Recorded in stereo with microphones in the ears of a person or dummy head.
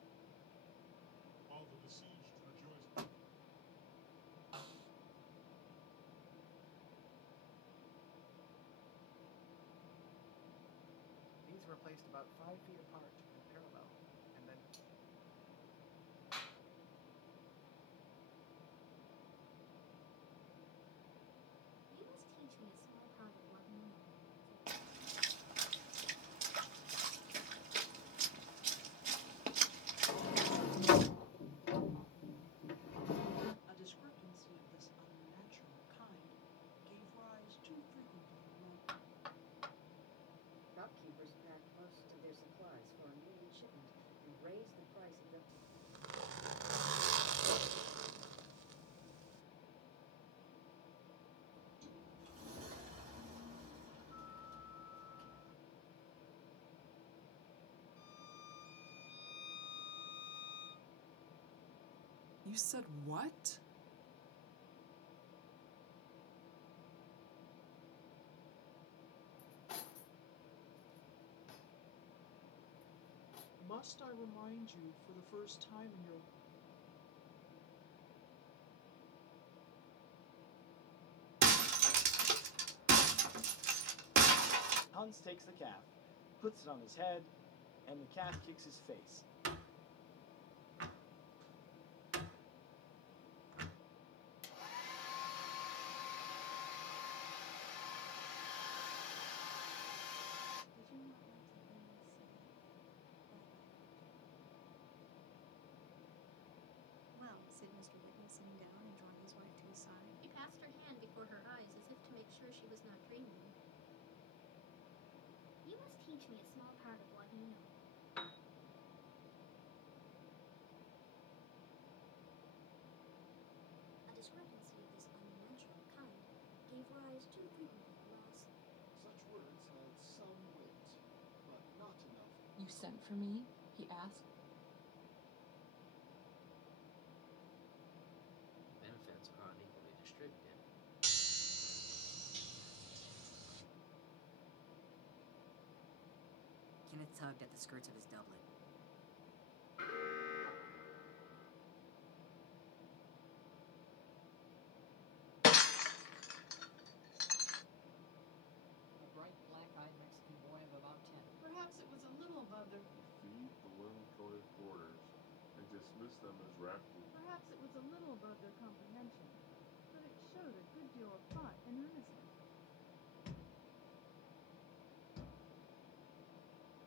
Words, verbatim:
While the besieged rejoiced. These were placed about five feet apart and parallel, and then you must teach me a small part of what you know. A discrepancy of this unnatural kind gave rise too frequently among shopkeepers packed most of their supplies for a immediate shipment and raised the price of them. You said what? Must I remind you for the first time in your... Hans takes the calf, puts it on his head, and the calf kicks his face. Said Mister Whitman, sitting down and drawing his wife to his side. He passed her hand before her eyes as if to make sure she was not dreaming. You must teach me a small part of what you know. A discrepancy of this unnatural kind gave rise too frequently to loss. Such words had some weight, but not enough. You sent for me? He asked. Benefits are unequally distributed. Kenneth tugged at the skirts of his doublet. A bright, black-eyed Mexican boy of about ten. Perhaps it was a little above their feet, the lemon-colored borders, and dismissed them as rapidly. Perhaps it was a little above their comprehension, but it showed a good deal of thought and earnestness.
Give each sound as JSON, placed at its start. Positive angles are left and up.
{"t": 1.5, "sound": "a man speaking", "side_deg": -30, "distance_m": 3.5}
{"t": 3.0, "sound": "a door slam", "side_deg": -45, "distance_m": 1.0}
{"t": 4.5, "sound": "a snare drum", "side_deg": -20, "distance_m": 0.7}
{"t": 11.5, "sound": "a man speaking", "side_deg": 50, "distance_m": 0.8}
{"t": 14.7, "sound": "cutlery clinking", "side_deg": 0, "distance_m": 1.1}
{"t": 16.3, "sound": "a clap", "side_deg": 5, "distance_m": 1.6}
{"t": 21.9, "sound": "a woman speaking", "side_deg": -70, "distance_m": 2.0}
{"t": 24.7, "sound": "a splash", "side_deg": -40, "distance_m": 0.7}
{"t": 30.1, "sound": "a sliding door", "side_deg": 65, "distance_m": 1.7}
{"t": 33.7, "sound": "a woman speaking", "side_deg": 80, "distance_m": 2.5}
{"t": 38.9, "sound": "knocking", "side_deg": 0, "distance_m": 2.0}
{"t": 40.8, "sound": "a woman speaking", "side_deg": -45, "distance_m": 2.5}
{"t": 45.5, "sound": "a zipper", "side_deg": -75, "distance_m": 0.6}
{"t": 51.5, "sound": "a sliding door", "side_deg": -35, "distance_m": 3.0}
{"t": 58.0, "sound": "a violin", "side_deg": 55, "distance_m": 1.6}
{"t": 62.5, "sound": "a woman speaking", "side_deg": -70, "distance_m": 0.7}
{"t": 69.4, "sound": "cutlery clinking", "side_deg": 40, "distance_m": 0.7}
{"t": 73.6, "sound": "a woman speaking", "side_deg": 60, "distance_m": 0.9}
{"t": 81.4, "sound": "breaking glass", "side_deg": -45, "distance_m": 1.1}
{"t": 84.9, "sound": "a man speaking", "side_deg": 20, "distance_m": 0.9}
{"t": 88.2, "sound": "a cupboard door", "side_deg": -60, "distance_m": 0.9}
{"t": 94.4, "sound": "a hair dryer", "side_deg": 60, "distance_m": 1.6}
{"t": 100.7, "sound": "a woman speaking", "side_deg": 15, "distance_m": 2.0}
{"t": 107.2, "sound": "a woman speaking", "side_deg": -50, "distance_m": 0.6}
{"t": 110.2, "sound": "a woman speaking", "side_deg": -75, "distance_m": 1.4}
{"t": 115.6, "sound": "a woman speaking", "side_deg": 65, "distance_m": 2.0}
{"t": 118.2, "sound": "a piano", "side_deg": 10, "distance_m": 1.0}
{"t": 124.1, "sound": "a woman speaking", "side_deg": -60, "distance_m": 1.6}
{"t": 129.0, "sound": "a man speaking", "side_deg": -40, "distance_m": 1.7}
{"t": 132.6, "sound": "a woman speaking", "side_deg": -15, "distance_m": 0.8}
{"t": 138.7, "sound": "a man speaking", "side_deg": 80, "distance_m": 1.9}
{"t": 141.0, "sound": "a chime", "side_deg": -25, "distance_m": 1.9}
{"t": 146.9, "sound": "a man speaking", "side_deg": -60, "distance_m": 0.5}
{"t": 149.8, "sound": "an alarm", "side_deg": 50, "distance_m": 2.5}
{"t": 155.4, "sound": "breaking glass", "side_deg": 50, "distance_m": 0.8}
{"t": 159.0, "sound": "a man speaking", "side_deg": -30, "distance_m": 0.9}
{"t": 161.4, "sound": "a woman speaking", "side_deg": -30, "distance_m": 3.5}
{"t": 162.9, "sound": "a man speaking", "side_deg": 30, "distance_m": 1.4}
{"t": 167.1, "sound": "a woman speaking", "side_deg": 55, "distance_m": 0.6}
{"t": 171.3, "sound": "a thud", "side_deg": 50, "distance_m": 2.0}